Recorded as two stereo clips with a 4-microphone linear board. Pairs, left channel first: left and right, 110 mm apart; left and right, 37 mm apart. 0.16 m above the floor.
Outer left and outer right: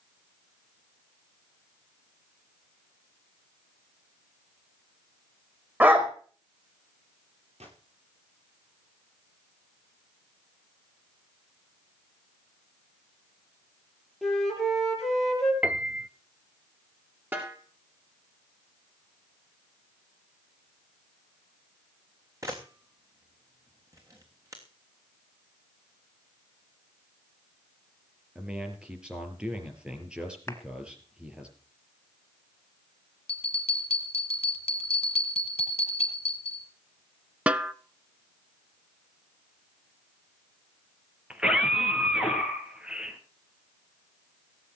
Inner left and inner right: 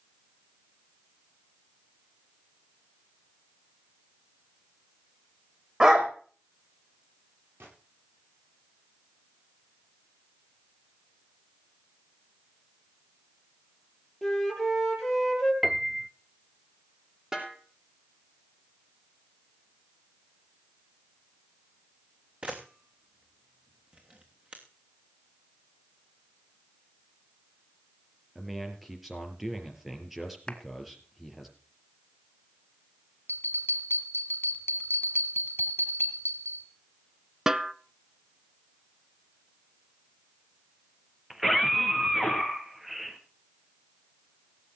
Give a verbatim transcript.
A man keeps on doing a thing just because he has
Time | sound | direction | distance
5.8 | a dog barking | 15° right (ahead or behind) | 3 m
7.6 | a gunshot | 80° right | 9 m
14.2 | a flute | centre (ahead or behind) | 5 m
15.6 | a piano | 15° right (ahead or behind) | 0.8 m
17.3 | a snare drum | 20° right (ahead or behind) | 6.5 m
22.4 | a camera shutter | 30° right (ahead or behind) | 3 m
28.4 | a man speaking | 10° right (ahead or behind) | 4 m
30.5 | a clap | 25° left (ahead or behind) | 1.7 m
33.3 | a bell | 65° left (ahead or behind) | 3 m
37.5 | a snare drum | 10° right (ahead or behind) | 0.7 m
41.3 | a scream | 10° right (ahead or behind) | 3.5 m